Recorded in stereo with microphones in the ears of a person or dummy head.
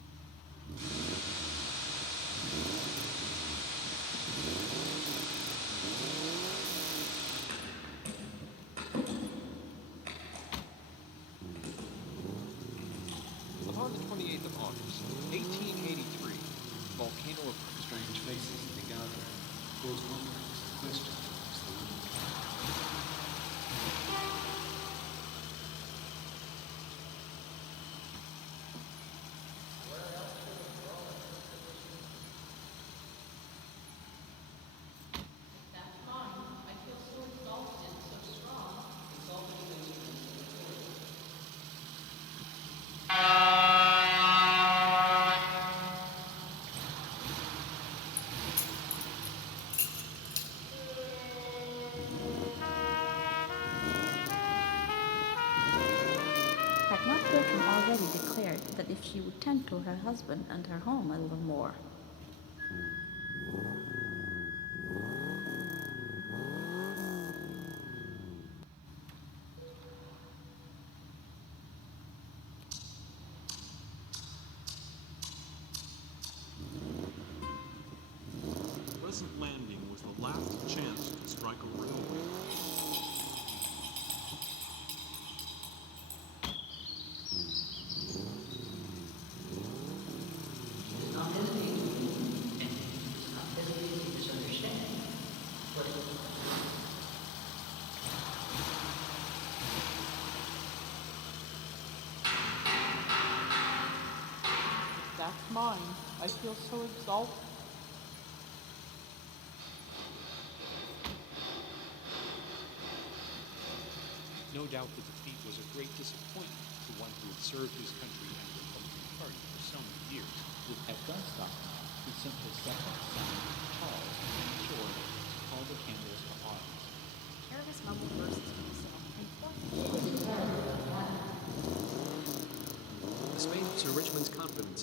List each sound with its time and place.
0.8 s a hiss: 80° right, 10 m
7.5 s a thud: 40° right (ahead or behind), 4 m
13.7 s a man speaking: 55° left (ahead or behind), 0.8 m
17.8 s a man speaking: centre (ahead or behind), 4.5 m
24.1 s a violin: 45° right (ahead or behind), 6 m
29.8 s a man speaking: 30° right (ahead or behind), 6 m
35.5 s a woman speaking: 55° right (ahead or behind), 6.5 m
39.0 s a man speaking: 50° right (ahead or behind), 9.5 m
43.1 s a car horn: 5° right (ahead or behind), 2 m
48.2 s keys jangling: 15° left (ahead or behind), 0.9 m
50.7 s a shout: 35° right (ahead or behind), 7.5 m
52.6 s a trumpet: 40° left (ahead or behind), 0.6 m
56.9 s a woman speaking: 55° left (ahead or behind), 0.8 m
62.6 s a flute: 15° right (ahead or behind), 2 m
69.6 s a cowbell: 70° right (ahead or behind), 7 m
72.7 s ticking: 75° right (ahead or behind), 3 m
77.4 s a guitar: 55° left (ahead or behind), 1.1 m
79.0 s a man speaking: 85° right, 0.8 m
82.5 s cutlery clinking: 45° right (ahead or behind), 5.5 m
86.4 s a bird: 40° left (ahead or behind), 1.1 m
90.8 s a man speaking: 65° right (ahead or behind), 6 m
96.1 s a whoosh: 60° right (ahead or behind), 0.7 m
102.2 s hammering: 20° right (ahead or behind), 5 m
105.0 s a woman speaking: 15° right (ahead or behind), 0.9 m
106.3 s a cowbell: 15° right (ahead or behind), 0.5 m
109.6 s breathing: 80° right, 2.5 m
114.5 s a man speaking: 50° left (ahead or behind), 0.8 m
120.9 s a man speaking: 40° right (ahead or behind), 0.7 m
127.5 s a woman speaking: 80° left, 1.7 m
129.7 s a man speaking: 25° right (ahead or behind), 7 m
133.3 s a man speaking: 80° left, 1.2 m